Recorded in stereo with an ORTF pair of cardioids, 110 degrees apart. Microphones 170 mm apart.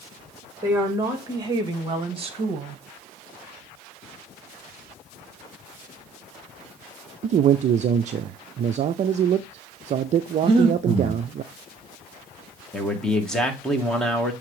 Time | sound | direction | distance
0.6 | a woman speaking | 20° right | 3 m
7.2 | a man speaking | 45° right | 0.5 m
10.4 | breathing | 30° right | 2.0 m
12.7 | a man speaking | 5° left | 2.0 m